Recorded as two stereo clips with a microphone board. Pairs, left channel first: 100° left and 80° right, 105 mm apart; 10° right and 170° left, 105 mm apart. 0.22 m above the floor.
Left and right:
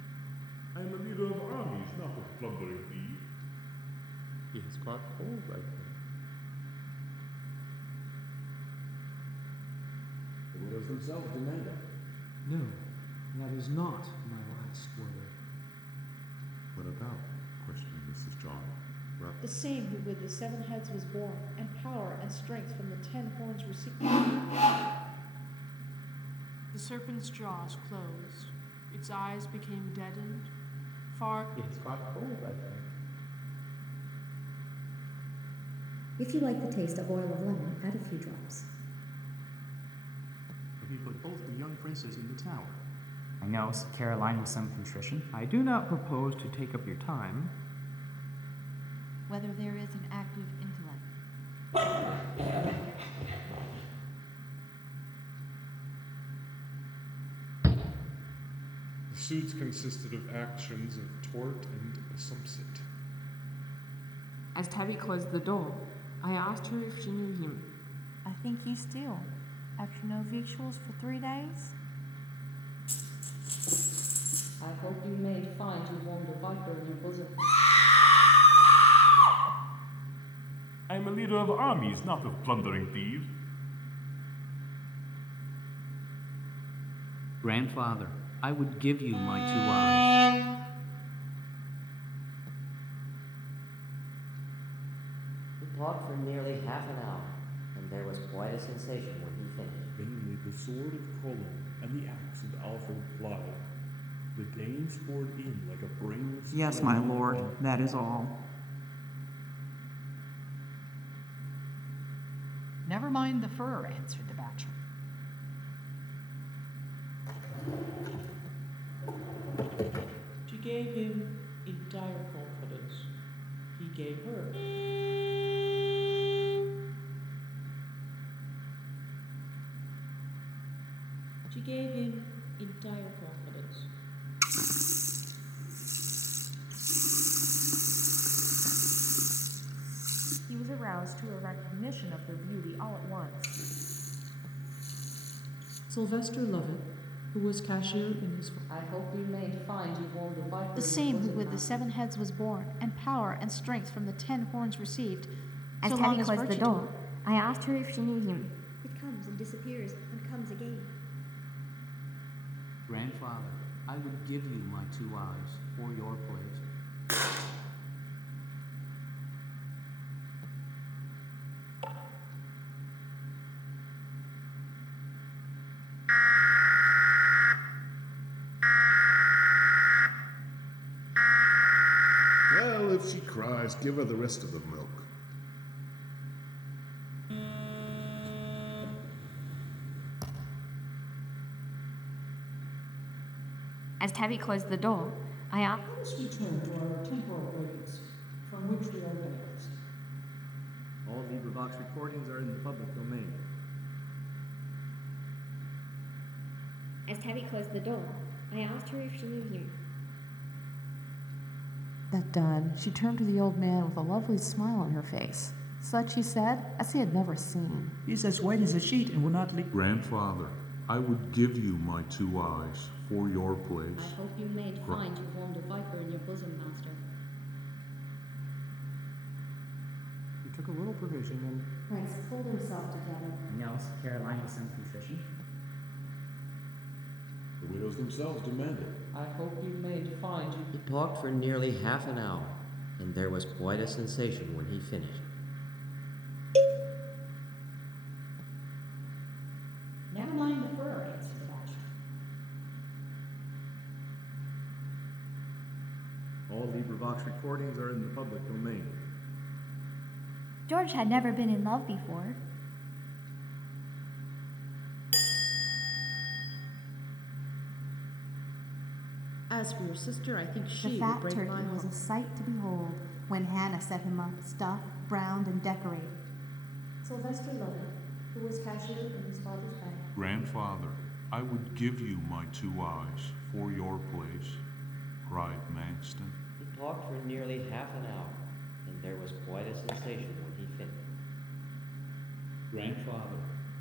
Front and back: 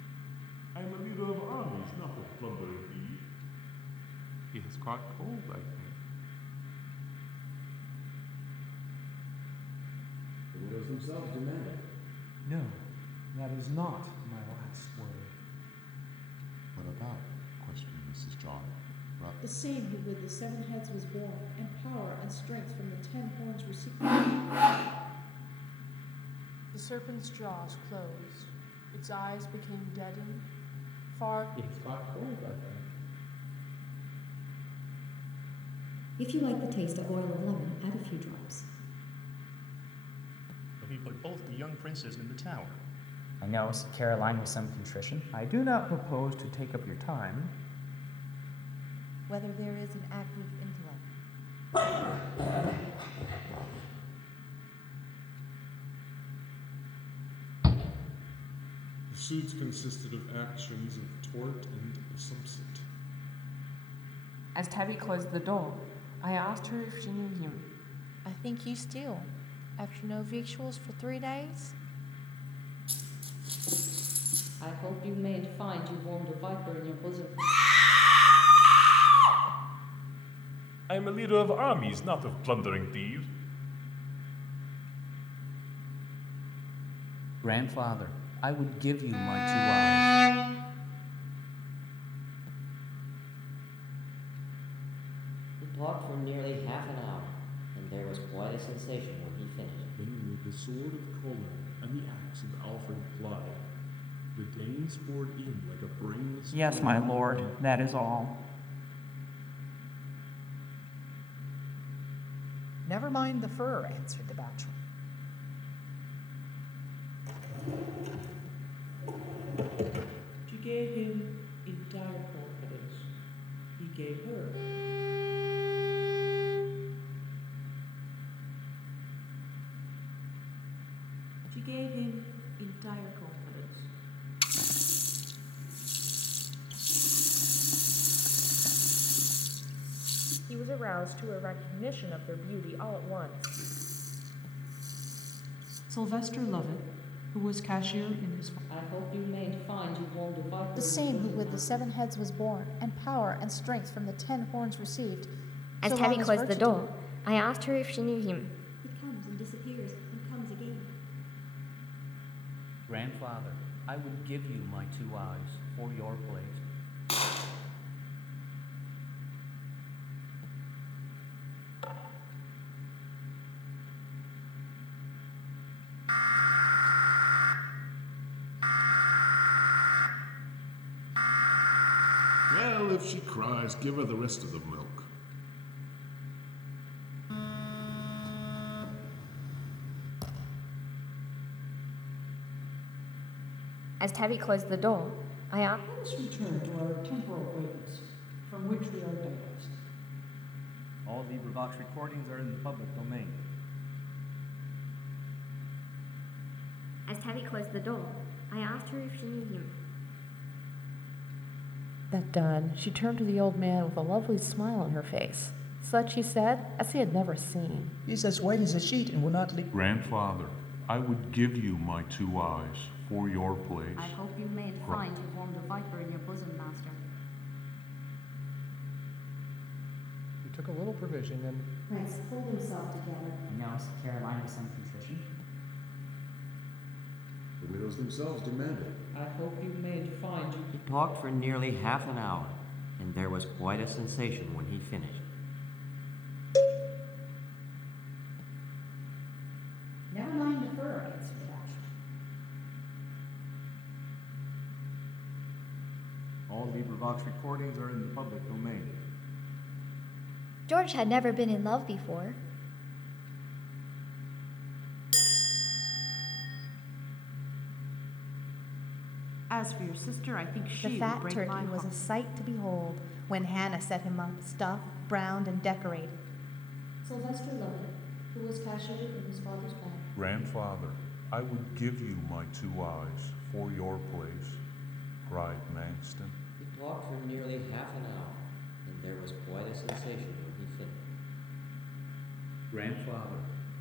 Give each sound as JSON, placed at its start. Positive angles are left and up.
{"t": 0.8, "sound": "a man speaking", "azimuth_deg": 55, "distance_m": 2.5}
{"t": 4.5, "sound": "a man speaking", "azimuth_deg": -110, "distance_m": 1.9}
{"t": 10.5, "sound": "a man speaking", "azimuth_deg": 145, "distance_m": 4.5}
{"t": 12.4, "sound": "a man speaking", "azimuth_deg": 110, "distance_m": 1.6}
{"t": 16.8, "sound": "a man speaking", "azimuth_deg": 160, "distance_m": 2.0}
{"t": 19.4, "sound": "a woman speaking", "azimuth_deg": 5, "distance_m": 4.0}
{"t": 24.0, "sound": "sawing", "azimuth_deg": 100, "distance_m": 8.0}
{"t": 26.7, "sound": "a woman speaking", "azimuth_deg": 15, "distance_m": 1.7}
{"t": 31.6, "sound": "a man speaking", "azimuth_deg": -155, "distance_m": 5.0}
{"t": 36.2, "sound": "a woman speaking", "azimuth_deg": -15, "distance_m": 3.5}
{"t": 40.8, "sound": "a man speaking", "azimuth_deg": -100, "distance_m": 1.8}
{"t": 43.4, "sound": "a man speaking", "azimuth_deg": -35, "distance_m": 1.7}
{"t": 45.3, "sound": "a man speaking", "azimuth_deg": 35, "distance_m": 1.2}
{"t": 49.3, "sound": "a woman speaking", "azimuth_deg": 25, "distance_m": 1.3}
{"t": 51.7, "sound": "a dog barking", "azimuth_deg": -60, "distance_m": 6.5}
{"t": 57.6, "sound": "a shout", "azimuth_deg": -140, "distance_m": 3.0}
{"t": 59.1, "sound": "a man speaking", "azimuth_deg": 5, "distance_m": 3.0}
{"t": 64.5, "sound": "a woman speaking", "azimuth_deg": 130, "distance_m": 1.7}
{"t": 68.2, "sound": "a woman speaking", "azimuth_deg": 75, "distance_m": 1.0}
{"t": 72.9, "sound": "a dropped coin", "azimuth_deg": 135, "distance_m": 3.0}
{"t": 74.6, "sound": "a woman speaking", "azimuth_deg": 80, "distance_m": 6.5}
{"t": 77.4, "sound": "a scream", "azimuth_deg": 80, "distance_m": 7.5}
{"t": 80.9, "sound": "a man speaking", "azimuth_deg": 65, "distance_m": 1.5}
{"t": 87.4, "sound": "a man speaking", "azimuth_deg": 30, "distance_m": 1.3}
{"t": 89.1, "sound": "a violin", "azimuth_deg": -105, "distance_m": 3.0}
{"t": 95.6, "sound": "a man speaking", "azimuth_deg": 35, "distance_m": 6.0}
{"t": 100.0, "sound": "a man speaking", "azimuth_deg": -145, "distance_m": 3.0}
{"t": 106.5, "sound": "a woman speaking", "azimuth_deg": -125, "distance_m": 1.7}
{"t": 112.9, "sound": "a woman speaking", "azimuth_deg": -15, "distance_m": 1.0}
{"t": 117.3, "sound": "a drawer", "azimuth_deg": 160, "distance_m": 5.0}
{"t": 120.5, "sound": "a woman speaking", "azimuth_deg": 10, "distance_m": 6.0}
{"t": 124.5, "sound": "a violin", "azimuth_deg": 115, "distance_m": 1.2}
{"t": 131.5, "sound": "a woman speaking", "azimuth_deg": 105, "distance_m": 3.5}
{"t": 134.4, "sound": "a running tap", "azimuth_deg": -20, "distance_m": 1.0}
{"t": 140.5, "sound": "a woman speaking", "azimuth_deg": -60, "distance_m": 1.4}
{"t": 143.4, "sound": "a running tap", "azimuth_deg": 115, "distance_m": 2.0}
{"t": 145.9, "sound": "a woman speaking", "azimuth_deg": 70, "distance_m": 2.5}
{"t": 148.7, "sound": "a woman speaking", "azimuth_deg": -25, "distance_m": 7.0}
{"t": 150.8, "sound": "a woman speaking", "azimuth_deg": 25, "distance_m": 1.1}
{"t": 155.8, "sound": "a woman speaking", "azimuth_deg": -100, "distance_m": 1.0}
{"t": 158.8, "sound": "a woman speaking", "azimuth_deg": 10, "distance_m": 3.0}
{"t": 162.9, "sound": "a man speaking", "azimuth_deg": 110, "distance_m": 1.9}
{"t": 167.1, "sound": "a gunshot", "azimuth_deg": -10, "distance_m": 3.0}
{"t": 171.8, "sound": "tapping", "azimuth_deg": -50, "distance_m": 3.0}
{"t": 176.1, "sound": "an alarm", "azimuth_deg": -155, "distance_m": 2.0}
{"t": 182.5, "sound": "a man speaking", "azimuth_deg": 150, "distance_m": 2.5}
{"t": 187.3, "sound": "a phone buzzing", "azimuth_deg": -60, "distance_m": 3.0}
{"t": 190.2, "sound": "a thud", "azimuth_deg": -135, "distance_m": 4.5}
{"t": 194.0, "sound": "a woman speaking", "azimuth_deg": 180, "distance_m": 1.2}
{"t": 195.9, "sound": "a woman speaking", "azimuth_deg": 90, "distance_m": 9.5}
{"t": 201.1, "sound": "a man speaking", "azimuth_deg": -130, "distance_m": 2.0}
{"t": 207.1, "sound": "a woman speaking", "azimuth_deg": -80, "distance_m": 3.0}
{"t": 212.1, "sound": "a woman speaking", "azimuth_deg": 115, "distance_m": 1.0}
{"t": 218.1, "sound": "a man speaking", "azimuth_deg": -30, "distance_m": 1.2}
{"t": 219.7, "sound": "a man speaking", "azimuth_deg": 60, "distance_m": 1.6}
{"t": 224.0, "sound": "a woman speaking", "azimuth_deg": -75, "distance_m": 3.0}
{"t": 230.4, "sound": "a man speaking", "azimuth_deg": -120, "distance_m": 1.2}
{"t": 231.9, "sound": "a woman speaking", "azimuth_deg": 45, "distance_m": 6.5}
{"t": 233.5, "sound": "a man speaking", "azimuth_deg": -140, "distance_m": 3.0}
{"t": 237.6, "sound": "a man speaking", "azimuth_deg": 120, "distance_m": 3.5}
{"t": 239.1, "sound": "a woman speaking", "azimuth_deg": -30, "distance_m": 5.5}
{"t": 240.7, "sound": "a man speaking", "azimuth_deg": 60, "distance_m": 2.0}
{"t": 246.6, "sound": "a cowbell", "azimuth_deg": -70, "distance_m": 1.4}
{"t": 250.1, "sound": "a woman speaking", "azimuth_deg": -85, "distance_m": 6.0}
{"t": 256.5, "sound": "a man speaking", "azimuth_deg": 45, "distance_m": 2.5}
{"t": 260.7, "sound": "a woman speaking", "azimuth_deg": -115, "distance_m": 1.1}
{"t": 265.1, "sound": "a chime", "azimuth_deg": 30, "distance_m": 5.0}
{"t": 269.5, "sound": "a woman speaking", "azimuth_deg": 60, "distance_m": 2.0}
{"t": 270.8, "sound": "a woman speaking", "azimuth_deg": -90, "distance_m": 1.1}
{"t": 277.0, "sound": "a woman speaking", "azimuth_deg": 35, "distance_m": 9.5}
{"t": 280.2, "sound": "a man speaking", "azimuth_deg": 5, "distance_m": 1.4}
{"t": 286.6, "sound": "a man speaking", "azimuth_deg": 25, "distance_m": 4.5}
{"t": 289.9, "sound": "tapping", "azimuth_deg": 120, "distance_m": 3.0}
{"t": 292.7, "sound": "a man speaking", "azimuth_deg": -85, "distance_m": 4.5}